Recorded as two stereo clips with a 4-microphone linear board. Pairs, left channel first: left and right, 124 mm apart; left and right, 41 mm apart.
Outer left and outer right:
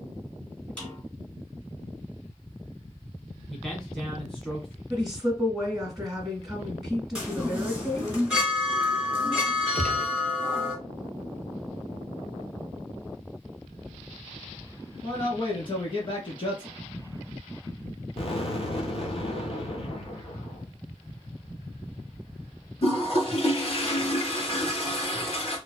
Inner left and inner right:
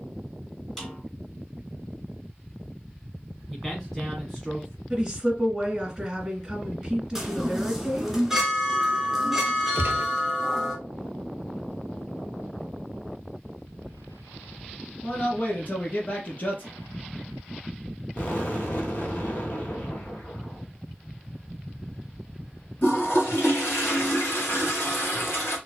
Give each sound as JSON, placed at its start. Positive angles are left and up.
{"t": 0.8, "sound": "a snare drum", "side_deg": 5, "distance_m": 1.9}
{"t": 3.5, "sound": "a man speaking", "side_deg": 5, "distance_m": 1.6}
{"t": 4.9, "sound": "a woman speaking", "side_deg": -5, "distance_m": 1.1}
{"t": 7.2, "sound": "a chime", "side_deg": -5, "distance_m": 1.7}
{"t": 9.8, "sound": "a gunshot", "side_deg": -60, "distance_m": 0.6}
{"t": 15.0, "sound": "a man speaking", "side_deg": 40, "distance_m": 1.8}
{"t": 18.2, "sound": "an explosion", "side_deg": 50, "distance_m": 1.0}
{"t": 22.8, "sound": "a toilet flushing", "side_deg": 55, "distance_m": 2.0}